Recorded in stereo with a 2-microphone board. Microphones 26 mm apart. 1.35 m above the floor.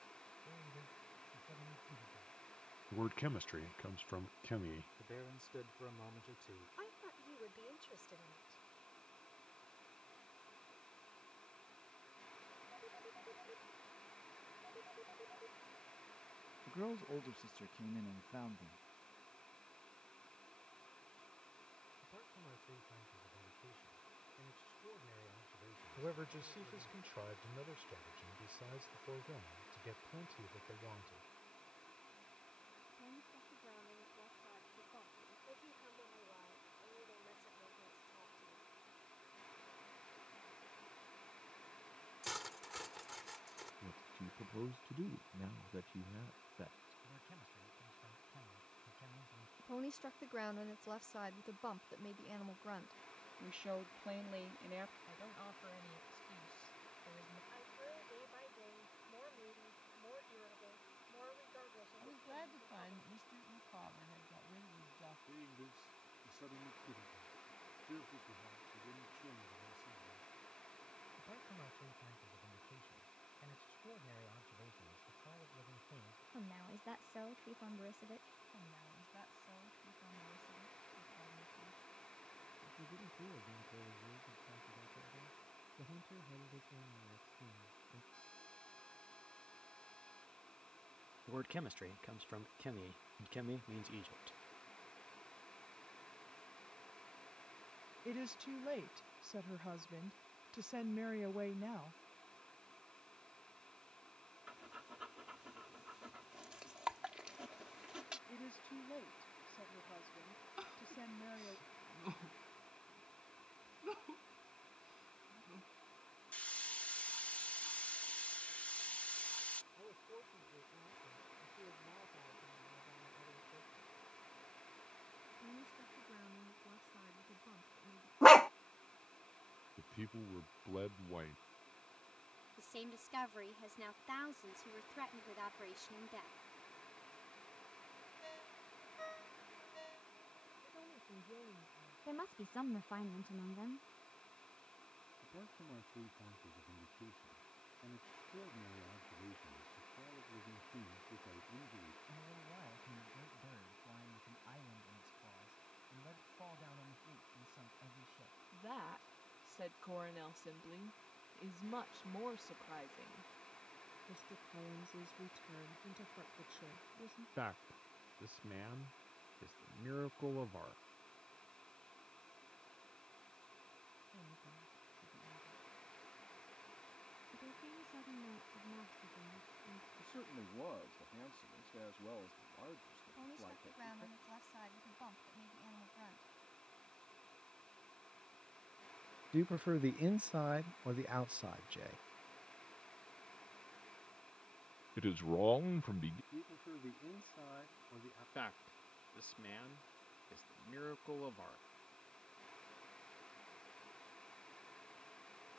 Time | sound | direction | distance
0.5 | a man speaking | centre (ahead or behind) | ?
2.9 | a man speaking | 65° left (ahead or behind) | ?
5.0 | a man speaking | 35° left (ahead or behind) | ?
6.8 | a woman speaking | 30° left (ahead or behind) | ?
12.7 | a phone ringing | 70° right (ahead or behind) | ?
16.7 | a man speaking | 35° left (ahead or behind) | ?
22.0 | a man speaking | 45° left (ahead or behind) | ?
26.0 | a man speaking | 65° right (ahead or behind) | ?
32.9 | a woman speaking | 55° left (ahead or behind) | ?
35.5 | a woman speaking | 5° left (ahead or behind) | ?
42.2 | cutlery clinking | 5° right (ahead or behind) | ?
43.8 | a man speaking | 80° right | ?
47.0 | a man speaking | 70° right (ahead or behind) | ?
49.6 | a woman speaking | 25° left (ahead or behind) | ?
53.4 | a woman speaking | 40° right (ahead or behind) | ?
55.1 | a woman speaking | 45° left (ahead or behind) | ?
57.5 | a woman speaking | centre (ahead or behind) | ?
62.0 | a woman speaking | 15° right (ahead or behind) | ?
65.3 | a man speaking | 35° right (ahead or behind) | ?
71.2 | a man speaking | 90° left | ?
76.3 | a woman speaking | 35° right (ahead or behind) | ?
78.5 | a woman speaking | 5° left (ahead or behind) | ?
82.6 | a man speaking | 40° right (ahead or behind) | ?
88.1 | a trumpet | 45° left (ahead or behind) | ?
91.3 | a man speaking | 70° right (ahead or behind) | ?
98.0 | a woman speaking | 35° right (ahead or behind) | ?
104.5 | breathing | 40° right (ahead or behind) | ?
108.3 | a woman speaking | 70° left (ahead or behind) | ?
110.6 | crying | 30° right (ahead or behind) | ?
116.3 | a hiss | 80° left | ?
119.8 | a woman speaking | 55° right (ahead or behind) | ?
125.3 | a woman speaking | 30° right (ahead or behind) | ?
128.2 | a dog barking | 20° left (ahead or behind) | ?
129.8 | a man speaking | 15° left (ahead or behind) | ?
132.6 | a woman speaking | 5° right (ahead or behind) | ?
138.2 | a ringtone | 10° left (ahead or behind) | ?
140.6 | a woman speaking | 35° left (ahead or behind) | ?
142.1 | a woman speaking | 85° left | ?
145.2 | a man speaking | 45° left (ahead or behind) | ?
152.1 | a man speaking | 40° right (ahead or behind) | ?
158.5 | a woman speaking | 10° right (ahead or behind) | ?
164.1 | a woman speaking | 45° right (ahead or behind) | ?
167.4 | a man speaking | 75° right (ahead or behind) | ?
174.1 | a woman speaking | 65° right (ahead or behind) | ?
177.3 | a woman speaking | centre (ahead or behind) | ?
180.0 | a man speaking | 55° left (ahead or behind) | ?
183.1 | a woman speaking | centre (ahead or behind) | ?
189.3 | a man speaking | 55° right (ahead or behind) | ?
195.0 | a man speaking | 75° left (ahead or behind) | ?
196.3 | a man speaking | 80° left | ?
198.3 | a man speaking | 75° left (ahead or behind) | ?